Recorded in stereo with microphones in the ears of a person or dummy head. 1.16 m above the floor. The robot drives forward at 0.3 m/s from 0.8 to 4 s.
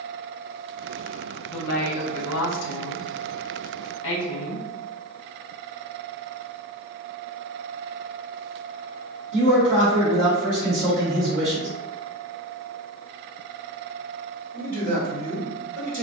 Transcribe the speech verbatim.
The lay of the glass town. eighteen. You are Crawford without first consulting his wishes. Let me do that for you. Let me take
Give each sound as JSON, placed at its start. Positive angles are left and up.
{"t": 1.5, "sound": "a woman speaking", "side_deg": 55, "distance_m": 1.0}
{"t": 9.3, "sound": "a man speaking", "side_deg": -35, "distance_m": 1.2}
{"t": 14.5, "sound": "a man speaking", "side_deg": -45, "distance_m": 1.1}